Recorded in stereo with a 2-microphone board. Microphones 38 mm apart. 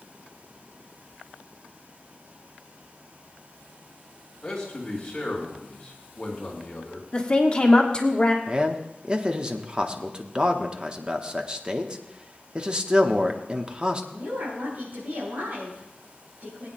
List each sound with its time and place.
4.4 s a man speaking: 20° left (ahead or behind), 3.5 m
7.1 s a woman speaking: 30° left (ahead or behind), 1.3 m
8.5 s a man speaking: 25° right (ahead or behind), 0.8 m
14.1 s a woman speaking: 55° right (ahead or behind), 4.5 m